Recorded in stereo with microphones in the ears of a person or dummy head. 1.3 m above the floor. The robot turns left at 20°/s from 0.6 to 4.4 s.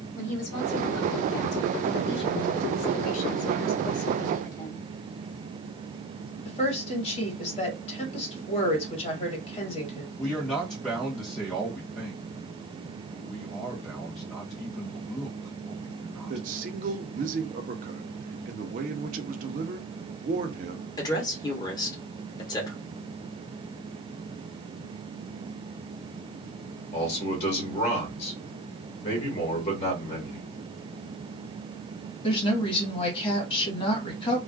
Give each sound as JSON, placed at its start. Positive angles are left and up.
{"t": 0.1, "sound": "a woman speaking", "azimuth_deg": 90, "distance_m": 1.3}
{"t": 6.5, "sound": "a woman speaking", "side_deg": 25, "distance_m": 1.4}
{"t": 10.2, "sound": "a man speaking", "side_deg": 0, "distance_m": 0.9}
{"t": 16.3, "sound": "a man speaking", "side_deg": -45, "distance_m": 0.6}
{"t": 21.0, "sound": "a woman speaking", "side_deg": 10, "distance_m": 1.1}
{"t": 26.9, "sound": "a man speaking", "side_deg": 25, "distance_m": 1.2}
{"t": 32.2, "sound": "a woman speaking", "side_deg": 25, "distance_m": 1.5}